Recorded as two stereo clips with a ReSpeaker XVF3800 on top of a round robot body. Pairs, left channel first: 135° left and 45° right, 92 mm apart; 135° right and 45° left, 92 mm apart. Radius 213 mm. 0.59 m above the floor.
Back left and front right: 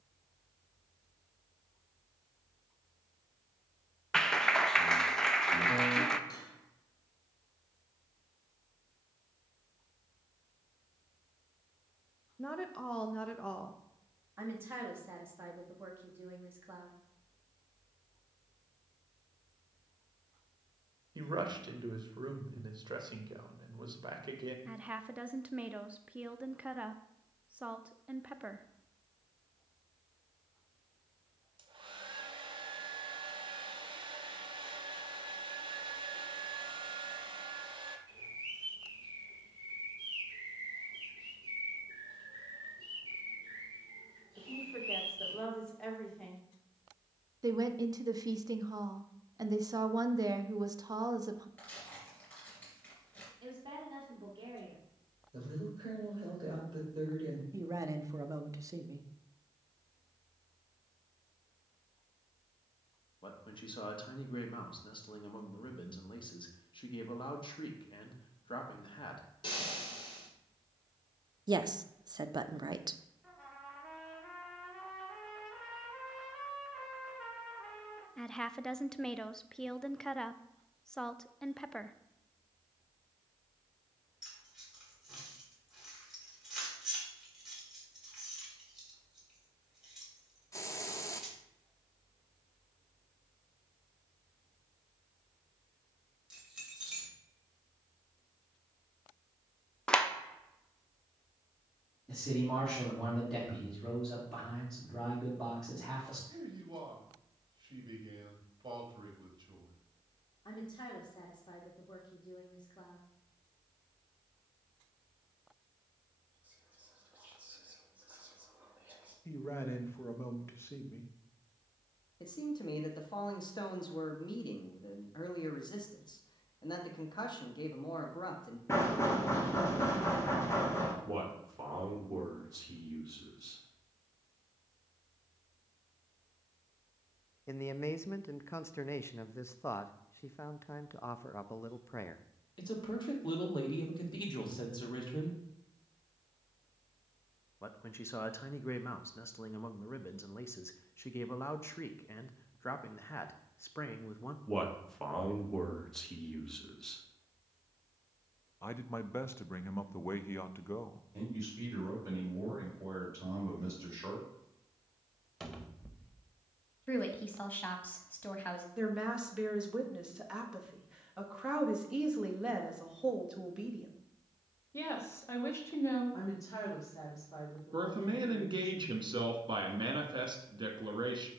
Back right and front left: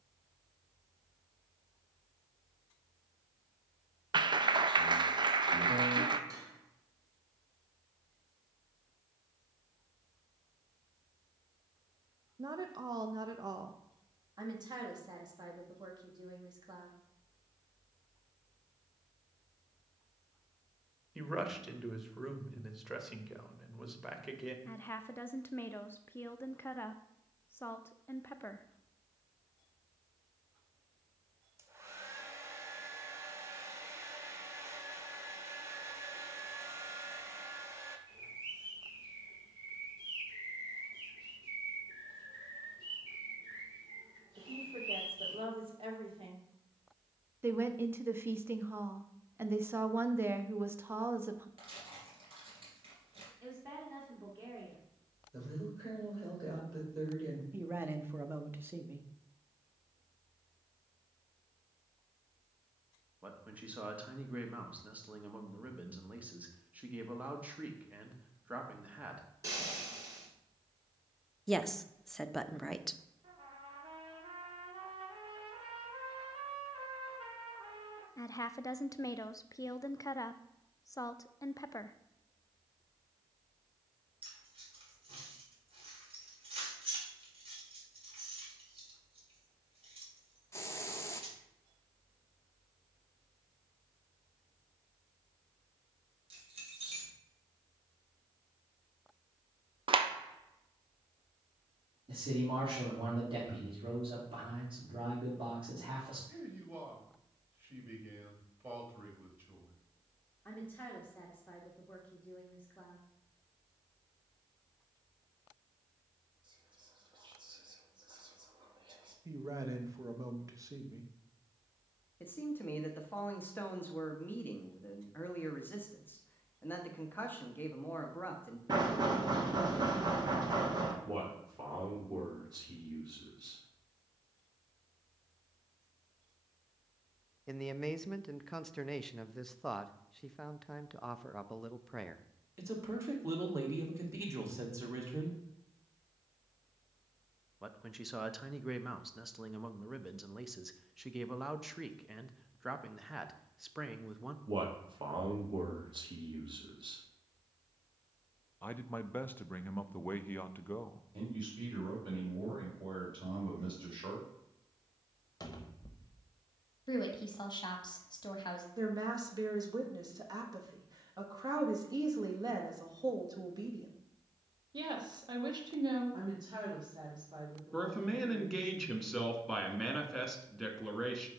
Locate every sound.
4.1 s a clap: 50° left, 0.6 m
6.3 s cutlery clinking: 90° left, 1.0 m
12.4 s a woman speaking: 60° left, 0.6 m
14.4 s a woman speaking: 15° left, 1.8 m
21.1 s a man speaking: 45° right, 1.2 m
24.6 s a woman speaking: 105° right, 0.6 m
31.6 s a hair dryer: 20° right, 0.7 m
38.1 s a bird: straight ahead, 2.5 m
44.4 s a woman speaking: 55° left, 2.0 m
47.4 s a woman speaking: 15° right, 0.8 m
51.6 s tearing paper: 60° left, 2.5 m
53.4 s a woman speaking: 10° right, 1.7 m
55.3 s a woman speaking: 5° right, 3.5 m
57.5 s a man speaking: 15° right, 0.9 m
63.2 s a man speaking: 115° left, 1.2 m
69.4 s frying: 100° left, 1.7 m
71.5 s a woman speaking: 50° right, 0.7 m
73.2 s a trumpet: 45° left, 1.3 m
78.2 s a woman speaking: 145° right, 0.6 m
84.2 s keys jangling: 40° left, 2.5 m
90.5 s a hiss: 175° left, 1.0 m
96.3 s keys jangling: 35° left, 2 m
99.9 s a clap: 55° left, 0.8 m
102.1 s a man speaking: 45° left, 2.5 m
106.3 s a man speaking: 20° right, 2 m
110.5 s a woman speaking: 150° left, 1.4 m
116.4 s whispering: 25° left, 2 m
119.2 s a man speaking: 80° left, 1.2 m
122.2 s a man speaking: 160° left, 1.0 m
128.7 s knocking: 80° left, 1.5 m
131.0 s a man speaking: 5° left, 3 m
137.5 s a man speaking: 140° left, 0.6 m
142.6 s a man speaking: 100° left, 1.6 m
147.6 s a man speaking: 130° left, 0.8 m
154.5 s a man speaking: 50° left, 1.3 m
158.6 s a man speaking: 170° left, 0.6 m
161.1 s a man speaking: 15° left, 3 m
165.4 s a cupboard door: 140° right, 1.1 m
166.9 s a woman speaking: 155° right, 1.3 m
168.8 s a woman speaking: 30° left, 1.6 m
174.7 s a woman speaking: 75° left, 1.5 m
176.1 s a woman speaking: 85° left, 1.8 m
177.7 s a man speaking: 45° right, 1.6 m